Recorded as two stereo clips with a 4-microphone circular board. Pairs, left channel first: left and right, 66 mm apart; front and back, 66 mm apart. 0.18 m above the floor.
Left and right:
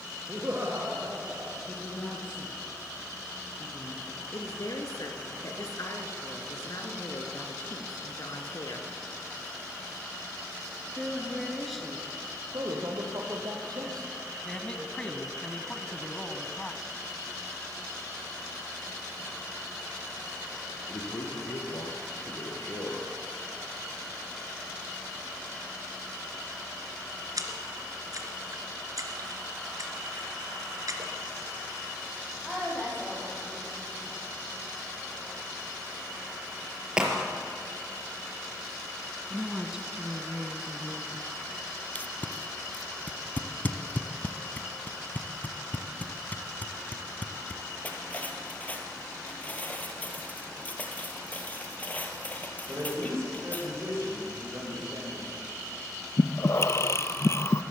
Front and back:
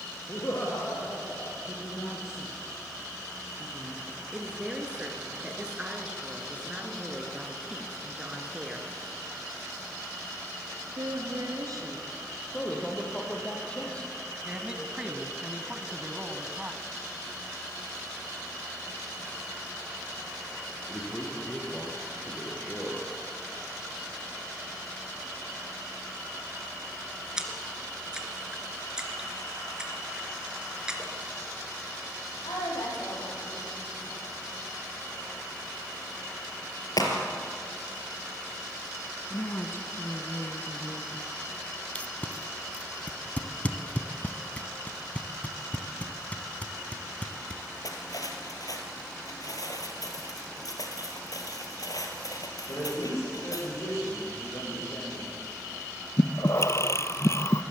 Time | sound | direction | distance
0.3 | laughter | 35° right | 3 m
1.6 | a woman speaking | 35° left | 3.5 m
4.3 | a woman speaking | 110° left | 3 m
11.0 | a woman speaking | straight behind | 3 m
12.5 | a man speaking | 70° right | 5.5 m
14.4 | a man speaking | 135° left | 1.4 m
20.9 | a man speaking | 75° left | 4 m
27.4 | a splash | 100° right | 2.5 m
32.4 | a woman speaking | 10° left | 7.5 m
37.0 | a crack | 10° right | 3.5 m
39.3 | a woman speaking | 20° right | 1.6 m
42.0 | tape being pulled | 50° left | 1.0 m
47.8 | cutlery clinking | 25° left | 2.5 m
52.7 | a man speaking | 40° right | 10 m
56.2 | breathing | 45° left | 0.6 m